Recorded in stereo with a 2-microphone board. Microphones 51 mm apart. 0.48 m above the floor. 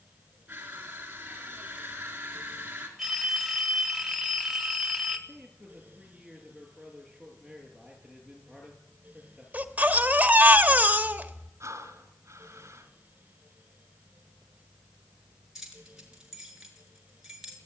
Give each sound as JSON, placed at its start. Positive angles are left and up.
{"t": 0.5, "sound": "crushing", "side_deg": -30, "distance_m": 5.0}
{"t": 3.0, "sound": "a phone ringing", "side_deg": 0, "distance_m": 2.5}
{"t": 5.3, "sound": "a man speaking", "side_deg": -5, "distance_m": 9.0}
{"t": 9.5, "sound": "a baby crying", "side_deg": -30, "distance_m": 1.3}
{"t": 11.6, "sound": "breathing", "side_deg": -65, "distance_m": 2.5}
{"t": 15.6, "sound": "keys jangling", "side_deg": -10, "distance_m": 5.5}